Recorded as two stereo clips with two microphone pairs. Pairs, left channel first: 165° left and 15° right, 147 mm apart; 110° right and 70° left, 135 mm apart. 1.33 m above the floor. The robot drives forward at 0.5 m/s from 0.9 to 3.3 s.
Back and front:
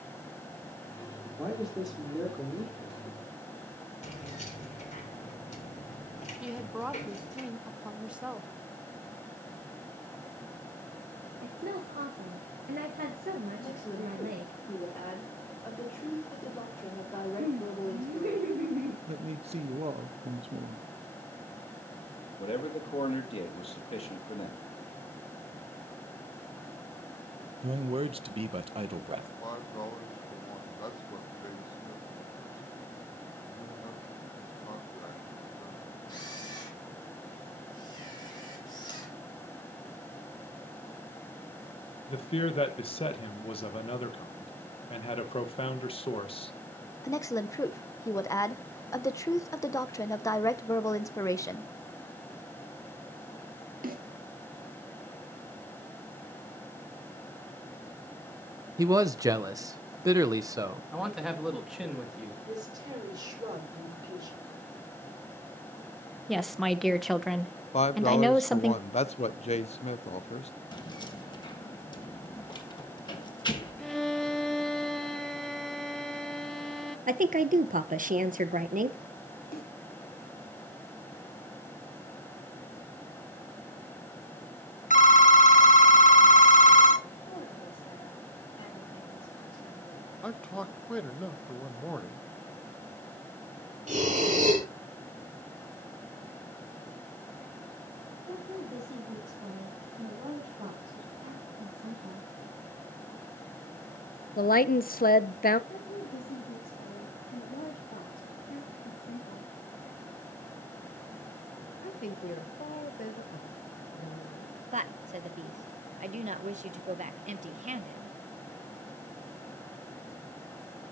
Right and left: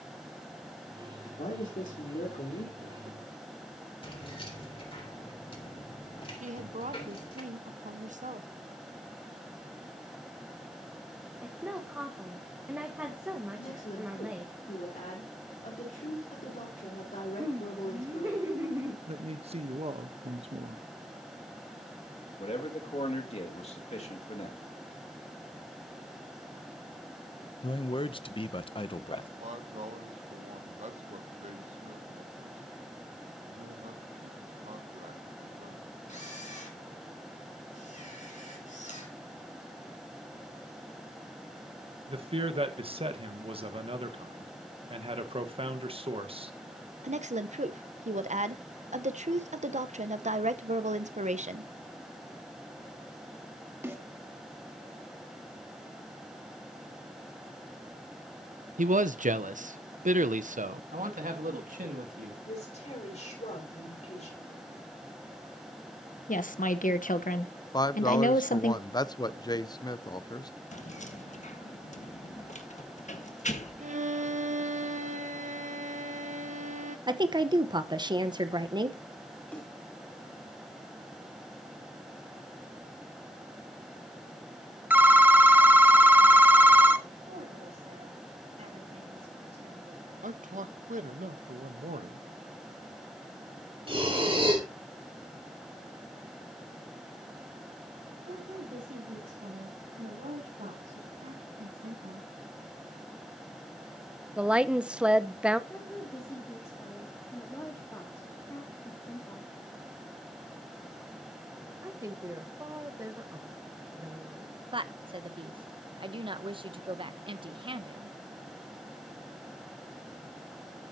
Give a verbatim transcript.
Why is this working? You have brought this thing upon yourself. It's no problem, and I've had so much to do my leg. He will add, of the truth that the doctor had direct verbal inspiration. Let me see you all once more. Whatever the coroner did was sufficient for them. Long words to be but idle breath. Five dollars for one. That's what they The fear that beset him was of another kind, and had a profounder source. An excellent proof, he would add, of the truth of the doctrine of direct verbal inspiration. He was jealous, bitterly so. I want to have a little chin with you. Miss Terry shrugged impatiently. Yes, my dear children. Five and I know something. For one. That's what Jay Smith offers. I think I do, Papa, she answered, brightening. I've talked quite enough for one morning. The lightened sled bounced. I think we are far better off. But, said the beast, I do not wish you to go back empty-handed.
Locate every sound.
1.4 s a man speaking: 100° right, 3 m; by 3.0 s 110° right, 3.5 m
4.0 s keys jangling: 160° right, 3.5 m
6.4 s a woman speaking: 65° left, 0.9 m
11.4 s a woman speaking: 10° right, 1.6 m
13.6 s a woman speaking: 125° right, 3.5 m
17.4 s laughter: straight ahead, 1.6 m
19.1 s a man speaking: 30° left, 0.9 m
22.4 s a man speaking: 150° right, 2 m
27.6 s a man speaking: 65° right, 0.6 m
29.4 s a man speaking: 100° left, 1.8 m
36.1 s a camera shutter: 135° right, 4.5 m
42.1 s a man speaking: 115° left, 1.3 m
47.0 s a woman speaking: 95° left, 0.9 m
53.8 s a snare drum: 5° right, 1.6 m
58.8 s a man speaking: 50° left, 0.7 m
60.9 s a man speaking: 70° left, 2 m
62.5 s a woman speaking: 80° right, 5.5 m
66.3 s a woman speaking: 110° right, 1.0 m
67.7 s a man speaking: 165° right, 0.6 m
70.7 s keys jangling: 140° right, 1.4 m
73.8 s a violin: 80° left, 0.9 m
77.1 s a woman speaking: 10° left, 0.9 m
79.5 s a snare drum: 170° left, 2.5 m
84.9 s a phone ringing: 145° left, 0.8 m
87.2 s a woman speaking: 95° left, 7 m
90.2 s a man speaking: 80° left, 0.9 m
93.9 s breathing: 20° left, 3 m
98.3 s a woman speaking: 35° left, 7 m
104.4 s a woman speaking: 150° left, 0.6 m
105.7 s a woman speaking: straight behind, 2.5 m
111.8 s a woman speaking: 140° left, 1.2 m
114.7 s a woman speaking: 20° left, 0.7 m